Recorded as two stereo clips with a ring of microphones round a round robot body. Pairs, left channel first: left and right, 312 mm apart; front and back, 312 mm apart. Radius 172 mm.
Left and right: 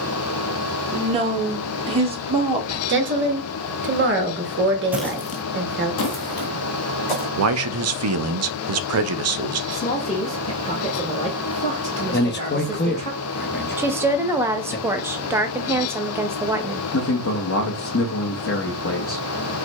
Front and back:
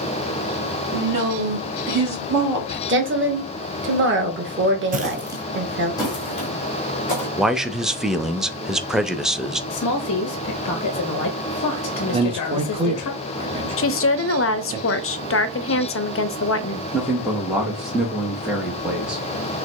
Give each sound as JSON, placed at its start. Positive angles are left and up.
{"t": 0.9, "sound": "a woman speaking", "azimuth_deg": -160, "distance_m": 1.5}
{"t": 2.9, "sound": "a woman speaking", "azimuth_deg": -135, "distance_m": 1.1}
{"t": 4.9, "sound": "footsteps", "azimuth_deg": -165, "distance_m": 0.7}
{"t": 7.4, "sound": "a man speaking", "azimuth_deg": -90, "distance_m": 0.6}
{"t": 9.7, "sound": "a woman speaking", "azimuth_deg": 25, "distance_m": 0.8}
{"t": 12.1, "sound": "a man speaking", "azimuth_deg": 120, "distance_m": 0.7}
{"t": 13.8, "sound": "a woman speaking", "azimuth_deg": -10, "distance_m": 0.5}
{"t": 16.9, "sound": "a man speaking", "azimuth_deg": 95, "distance_m": 0.9}